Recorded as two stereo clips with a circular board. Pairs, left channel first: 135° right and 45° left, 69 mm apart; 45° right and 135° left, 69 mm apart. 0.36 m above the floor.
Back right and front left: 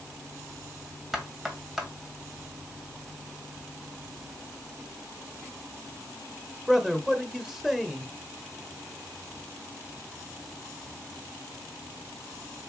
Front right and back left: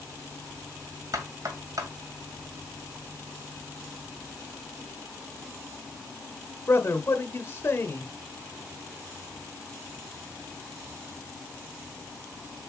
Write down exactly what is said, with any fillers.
Brother, what did you say?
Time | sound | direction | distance
1.1 | knocking | 130° left | 2 m
6.7 | a man speaking | 35° right | 0.9 m